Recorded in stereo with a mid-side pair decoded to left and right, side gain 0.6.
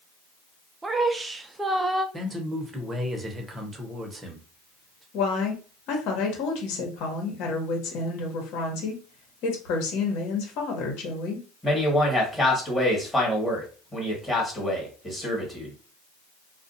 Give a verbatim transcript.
Wish the... Benton moved away as it had come towards him. Why, I thought I told you, said Polly, at her wit's end over Phronsie. It's Percy and Van's father, Joey. Many a one hath cast away his final worth, when he hath cast away his servitude.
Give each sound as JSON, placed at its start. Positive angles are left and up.
{"t": 0.8, "sound": "a woman speaking", "azimuth_deg": -20, "distance_m": 0.6}
{"t": 2.1, "sound": "a man speaking", "azimuth_deg": -20, "distance_m": 0.9}
{"t": 5.1, "sound": "a woman speaking", "azimuth_deg": 70, "distance_m": 1.1}
{"t": 11.6, "sound": "a man speaking", "azimuth_deg": 10, "distance_m": 1.6}